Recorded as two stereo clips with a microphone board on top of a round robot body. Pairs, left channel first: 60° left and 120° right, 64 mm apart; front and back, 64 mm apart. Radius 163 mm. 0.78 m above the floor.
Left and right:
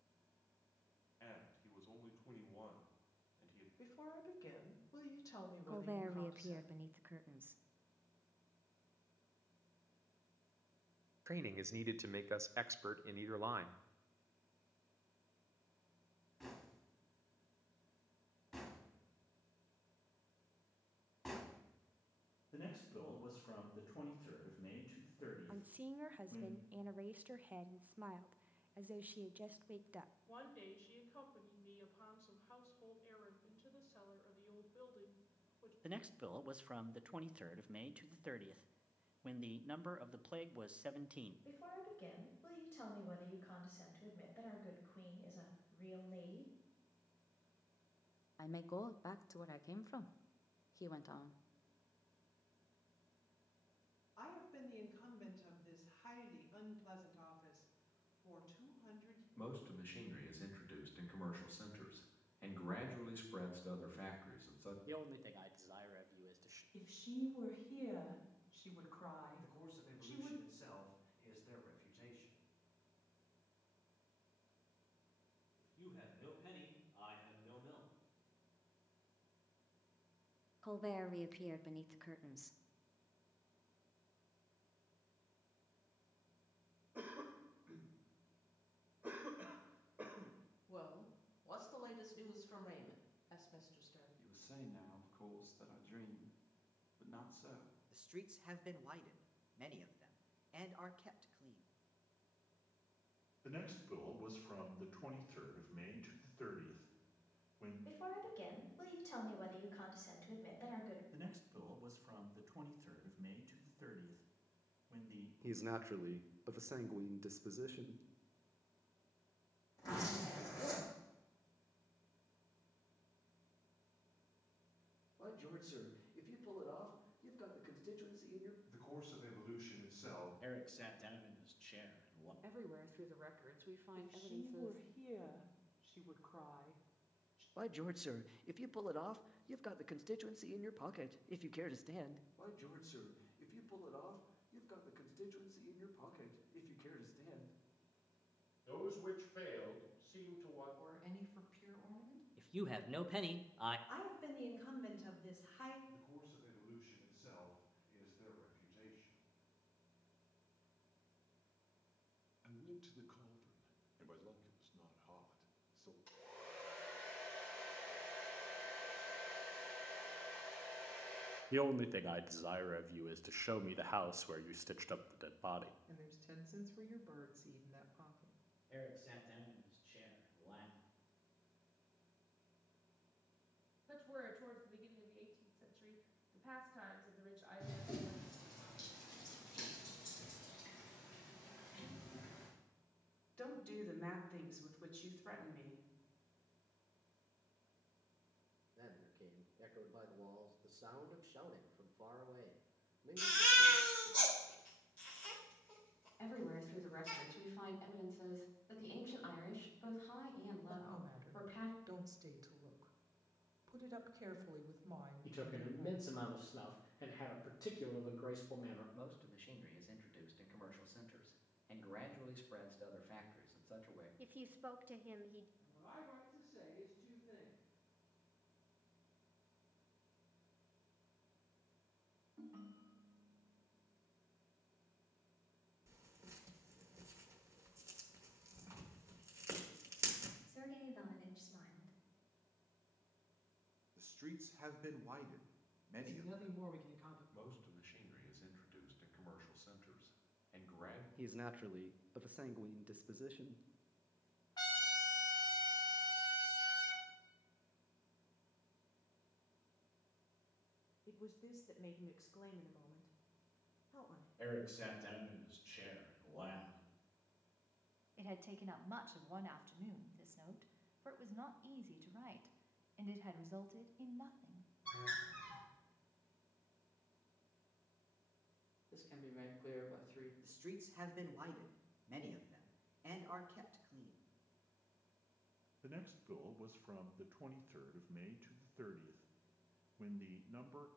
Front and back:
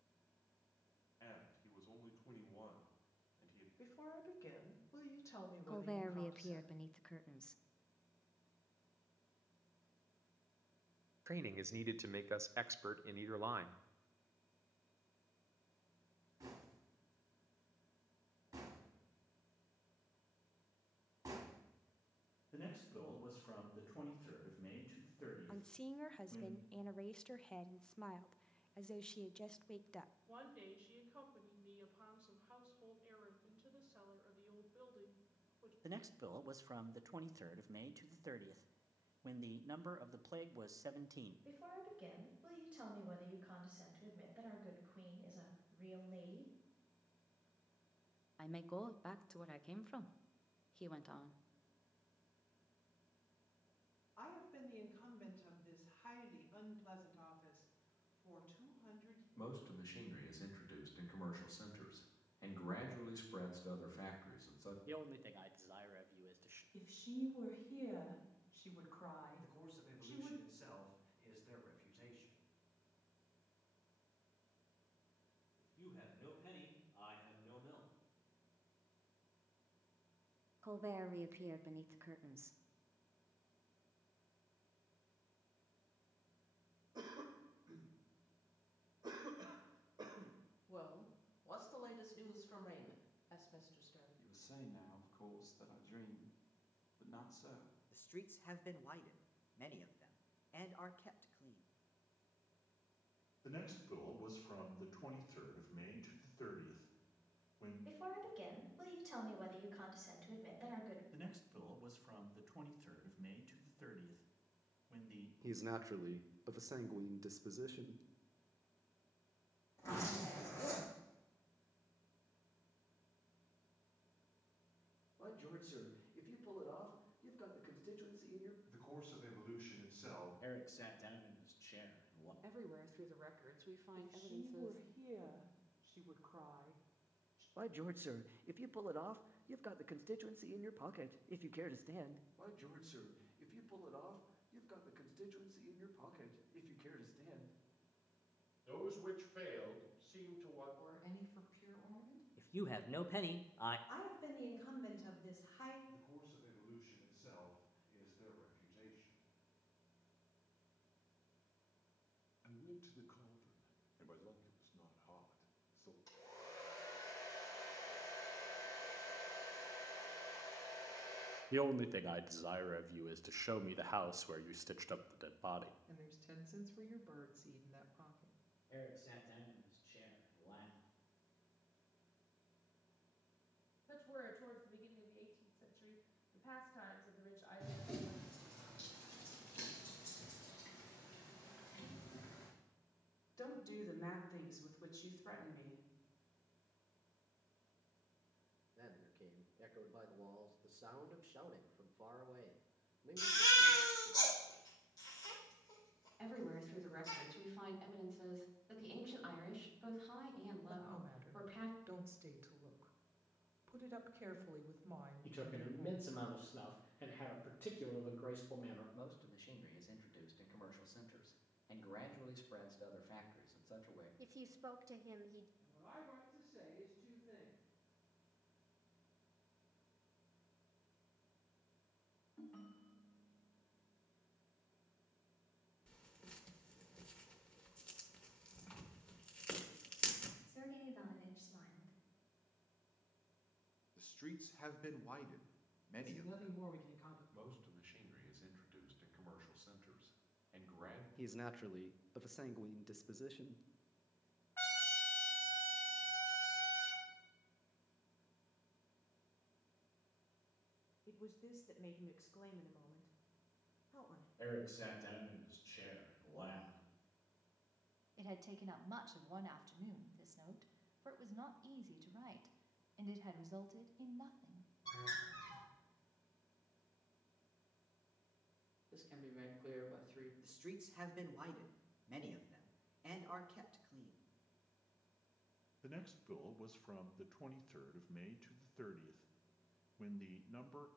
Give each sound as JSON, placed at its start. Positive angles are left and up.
{"t": 1.2, "sound": "a man speaking", "azimuth_deg": 20, "distance_m": 1.7}
{"t": 3.8, "sound": "a woman speaking", "azimuth_deg": 35, "distance_m": 1.3}
{"t": 5.7, "sound": "a woman speaking", "azimuth_deg": -75, "distance_m": 0.5}
{"t": 11.3, "sound": "a man speaking", "azimuth_deg": -150, "distance_m": 0.5}
{"t": 16.4, "sound": "knocking", "azimuth_deg": 145, "distance_m": 1.0}
{"t": 22.5, "sound": "a man speaking", "azimuth_deg": 55, "distance_m": 1.4}
{"t": 25.5, "sound": "a woman speaking", "azimuth_deg": -75, "distance_m": 0.5}
{"t": 30.3, "sound": "a woman speaking", "azimuth_deg": 110, "distance_m": 1.6}
{"t": 35.8, "sound": "a man speaking", "azimuth_deg": 170, "distance_m": 0.5}
{"t": 41.5, "sound": "a woman speaking", "azimuth_deg": 110, "distance_m": 1.8}
{"t": 48.4, "sound": "a woman speaking", "azimuth_deg": 75, "distance_m": 0.5}
{"t": 54.2, "sound": "a woman speaking", "azimuth_deg": 60, "distance_m": 2.5}
{"t": 59.4, "sound": "a man speaking", "azimuth_deg": 5, "distance_m": 2.0}
{"t": 64.9, "sound": "a man speaking", "azimuth_deg": -135, "distance_m": 0.8}
{"t": 66.7, "sound": "a woman speaking", "azimuth_deg": 40, "distance_m": 2.5}
{"t": 69.4, "sound": "a man speaking", "azimuth_deg": 80, "distance_m": 4.0}
{"t": 75.6, "sound": "a man speaking", "azimuth_deg": 50, "distance_m": 2.5}
{"t": 80.6, "sound": "a woman speaking", "azimuth_deg": 150, "distance_m": 0.8}
{"t": 87.0, "sound": "a cough", "azimuth_deg": 170, "distance_m": 0.8}
{"t": 90.7, "sound": "a woman speaking", "azimuth_deg": 40, "distance_m": 1.9}
{"t": 94.2, "sound": "a man speaking", "azimuth_deg": 5, "distance_m": 1.5}
{"t": 97.9, "sound": "a man speaking", "azimuth_deg": -50, "distance_m": 0.7}
{"t": 103.4, "sound": "a man speaking", "azimuth_deg": -5, "distance_m": 2.5}
{"t": 107.8, "sound": "a woman speaking", "azimuth_deg": 90, "distance_m": 3.0}
{"t": 111.1, "sound": "a man speaking", "azimuth_deg": -105, "distance_m": 1.4}
{"t": 115.4, "sound": "a man speaking", "azimuth_deg": -160, "distance_m": 0.8}
{"t": 119.8, "sound": "a zipper", "azimuth_deg": 40, "distance_m": 4.5}
{"t": 125.2, "sound": "a man speaking", "azimuth_deg": 55, "distance_m": 3.0}
{"t": 128.7, "sound": "a man speaking", "azimuth_deg": 60, "distance_m": 4.0}
{"t": 130.4, "sound": "a man speaking", "azimuth_deg": -20, "distance_m": 1.4}
{"t": 132.4, "sound": "a woman speaking", "azimuth_deg": -160, "distance_m": 1.0}
{"t": 134.0, "sound": "a woman speaking", "azimuth_deg": 135, "distance_m": 0.8}
{"t": 137.6, "sound": "a man speaking", "azimuth_deg": 160, "distance_m": 0.6}
{"t": 142.4, "sound": "a man speaking", "azimuth_deg": 100, "distance_m": 1.5}
{"t": 148.7, "sound": "a man speaking", "azimuth_deg": 90, "distance_m": 4.0}
{"t": 150.8, "sound": "a woman speaking", "azimuth_deg": -20, "distance_m": 1.9}
{"t": 152.4, "sound": "a man speaking", "azimuth_deg": -40, "distance_m": 0.7}
{"t": 153.9, "sound": "a woman speaking", "azimuth_deg": 10, "distance_m": 3.5}
{"t": 155.9, "sound": "a man speaking", "azimuth_deg": 35, "distance_m": 1.9}
{"t": 162.4, "sound": "a man speaking", "azimuth_deg": -35, "distance_m": 1.1}
{"t": 166.1, "sound": "a hair dryer", "azimuth_deg": -5, "distance_m": 3.0}
{"t": 171.5, "sound": "a man speaking", "azimuth_deg": -155, "distance_m": 0.5}
{"t": 175.9, "sound": "a woman speaking", "azimuth_deg": -135, "distance_m": 1.0}
{"t": 178.7, "sound": "a man speaking", "azimuth_deg": -20, "distance_m": 1.8}
{"t": 183.9, "sound": "a woman speaking", "azimuth_deg": -30, "distance_m": 2.0}
{"t": 187.6, "sound": "running footsteps", "azimuth_deg": 85, "distance_m": 2.5}
{"t": 193.4, "sound": "a woman speaking", "azimuth_deg": -5, "distance_m": 3.0}
{"t": 198.8, "sound": "a man speaking", "azimuth_deg": -140, "distance_m": 0.8}
{"t": 203.2, "sound": "a baby crying", "azimuth_deg": -5, "distance_m": 3.0}
{"t": 206.2, "sound": "a woman speaking", "azimuth_deg": 95, "distance_m": 3.5}
{"t": 210.7, "sound": "a woman speaking", "azimuth_deg": -130, "distance_m": 1.2}
{"t": 215.2, "sound": "a man speaking", "azimuth_deg": 55, "distance_m": 1.4}
{"t": 218.9, "sound": "a man speaking", "azimuth_deg": -10, "distance_m": 1.4}
{"t": 224.2, "sound": "a woman speaking", "azimuth_deg": -175, "distance_m": 0.7}
{"t": 225.6, "sound": "a woman speaking", "azimuth_deg": 100, "distance_m": 4.5}
{"t": 232.4, "sound": "a ringtone", "azimuth_deg": -70, "distance_m": 0.7}
{"t": 235.9, "sound": "tearing paper", "azimuth_deg": -75, "distance_m": 1.0}
{"t": 240.5, "sound": "a woman speaking", "azimuth_deg": 45, "distance_m": 4.0}
{"t": 244.0, "sound": "a man speaking", "azimuth_deg": -70, "distance_m": 0.7}
{"t": 246.0, "sound": "a man speaking", "azimuth_deg": -40, "distance_m": 1.8}
{"t": 247.3, "sound": "a man speaking", "azimuth_deg": 110, "distance_m": 1.8}
{"t": 251.2, "sound": "a man speaking", "azimuth_deg": -85, "distance_m": 0.7}
{"t": 254.6, "sound": "a trumpet", "azimuth_deg": 55, "distance_m": 0.9}
{"t": 261.1, "sound": "a woman speaking", "azimuth_deg": 35, "distance_m": 0.7}
{"t": 264.4, "sound": "a man speaking", "azimuth_deg": 20, "distance_m": 4.0}
{"t": 268.2, "sound": "a woman speaking", "azimuth_deg": -170, "distance_m": 0.9}
{"t": 274.9, "sound": "a bird", "azimuth_deg": -5, "distance_m": 3.0}
{"t": 278.9, "sound": "a man speaking", "azimuth_deg": 110, "distance_m": 3.0}
{"t": 280.4, "sound": "a man speaking", "azimuth_deg": -120, "distance_m": 1.1}
{"t": 285.8, "sound": "a man speaking", "azimuth_deg": -80, "distance_m": 0.6}